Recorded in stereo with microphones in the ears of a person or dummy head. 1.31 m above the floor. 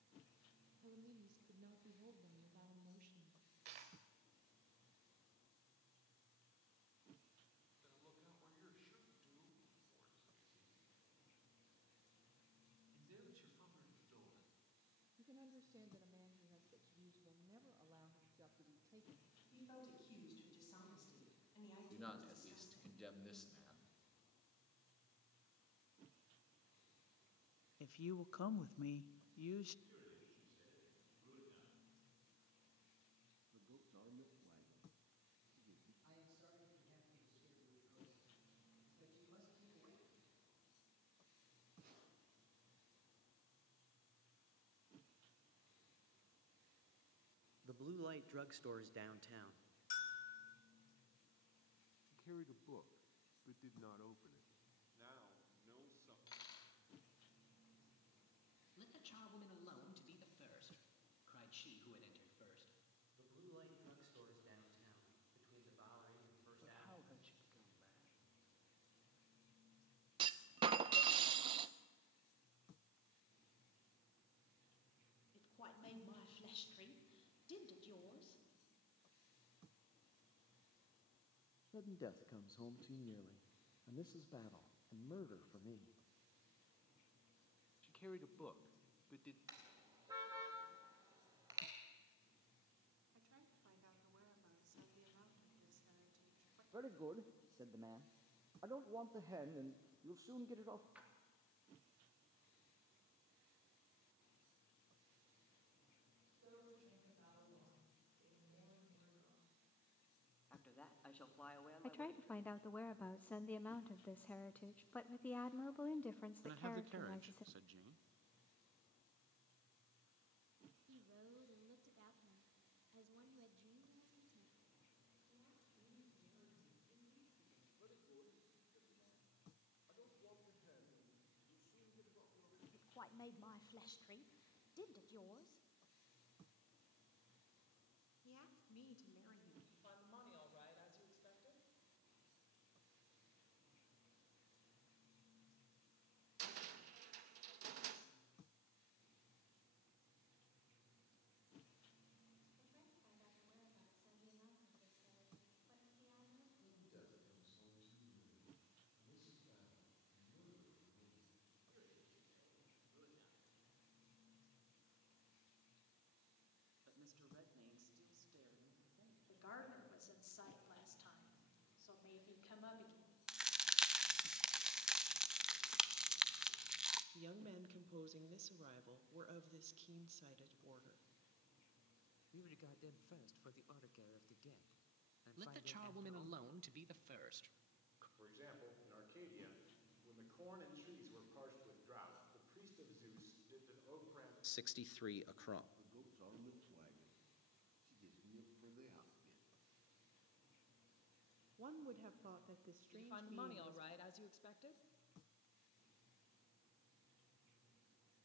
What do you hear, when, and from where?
0.8 s a woman speaking: 55° right (ahead or behind), 1.6 m
3.6 s a dropped coin: 45° right (ahead or behind), 1.4 m
7.8 s a man speaking: centre (ahead or behind), 6.5 m
12.9 s a man speaking: 90° right, 4.5 m
15.2 s a woman speaking: 25° right (ahead or behind), 1.6 m
19.5 s a woman speaking: 20° left (ahead or behind), 8.5 m
21.9 s a man speaking: centre (ahead or behind), 2.5 m
27.8 s a woman speaking: 90° left, 0.5 m
29.9 s a man speaking: 80° right, 10 m
33.5 s a man speaking: 80° right, 1.4 m
36.0 s a man speaking: 85° right, 9.5 m
41.8 s a whoosh: 60° right (ahead or behind), 7.5 m
47.6 s a man speaking: 60° right (ahead or behind), 0.7 m
49.9 s a bell: 55° left (ahead or behind), 1.6 m
52.1 s a man speaking: 70° left (ahead or behind), 0.6 m
55.0 s a man speaking: 20° right (ahead or behind), 3 m
56.3 s cutlery clinking: 20° left (ahead or behind), 1.5 m
58.8 s a man speaking: 35° left (ahead or behind), 3 m
63.1 s a man speaking: 70° right (ahead or behind), 6 m
66.6 s a man speaking: 5° right (ahead or behind), 2.5 m
70.2 s a clunk: 35° right (ahead or behind), 0.6 m
75.3 s a woman speaking: 30° left (ahead or behind), 3.5 m
81.7 s a man speaking: 25° left (ahead or behind), 0.7 m
87.8 s a man speaking: 10° left (ahead or behind), 1.2 m
89.5 s a car horn: 25° right (ahead or behind), 3.5 m
93.1 s a woman speaking: 75° right (ahead or behind), 3 m
96.7 s a man speaking: 10° right (ahead or behind), 0.6 m
101.0 s a splash: 10° right (ahead or behind), 3 m
106.4 s a woman speaking: 70° right (ahead or behind), 7 m
110.5 s a man speaking: 10° left (ahead or behind), 2.5 m
111.8 s a woman speaking: 10° left (ahead or behind), 0.6 m
116.4 s a man speaking: 75° right (ahead or behind), 0.7 m
120.9 s a woman speaking: 70° right (ahead or behind), 1.6 m
125.3 s a woman speaking: 20° right (ahead or behind), 5 m
127.8 s a man speaking: 80° left, 3.5 m
132.7 s a woman speaking: 25° left (ahead or behind), 1.0 m
138.2 s a woman speaking: 75° left (ahead or behind), 3 m
139.6 s a woman speaking: 35° left (ahead or behind), 4.5 m
146.4 s a cupboard door: 50° right (ahead or behind), 0.7 m
152.6 s a woman speaking: 20° right (ahead or behind), 6.5 m
156.6 s a man speaking: 40° left (ahead or behind), 8 m
161.7 s a man speaking: 75° right (ahead or behind), 6 m
166.9 s a woman speaking: 80° right, 3 m
169.3 s a woman speaking: 75° left (ahead or behind), 4 m
173.3 s a crack: centre (ahead or behind), 0.6 m
177.1 s a woman speaking: 40° right (ahead or behind), 1.1 m
182.3 s a man speaking: 75° left (ahead or behind), 1.0 m
185.4 s a man speaking: 50° right (ahead or behind), 0.8 m
188.2 s a man speaking: 20° right (ahead or behind), 4.5 m
194.4 s a man speaking: 70° left (ahead or behind), 0.7 m
195.8 s a man speaking: 45° right (ahead or behind), 2.0 m
201.6 s a woman speaking: 40° right (ahead or behind), 0.9 m
202.9 s a woman speaking: 30° left (ahead or behind), 1.1 m